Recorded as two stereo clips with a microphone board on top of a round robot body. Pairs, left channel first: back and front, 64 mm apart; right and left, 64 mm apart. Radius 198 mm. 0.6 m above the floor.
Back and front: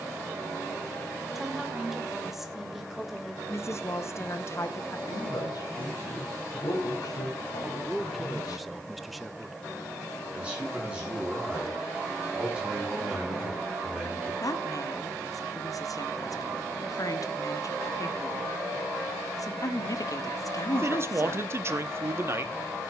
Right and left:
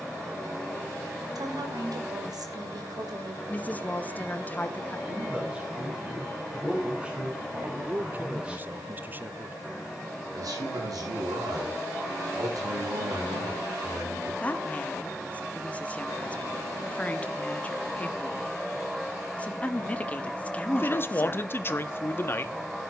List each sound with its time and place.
1.4 s a woman speaking: 85° left, 3 m
3.5 s a woman speaking: 150° right, 1.5 m
5.1 s a man speaking: 165° left, 4 m
7.6 s a man speaking: 90° left, 1.0 m
10.3 s a man speaking: 70° left, 9.5 m
14.4 s a woman speaking: 160° right, 1.7 m
20.7 s a man speaking: 45° right, 1.5 m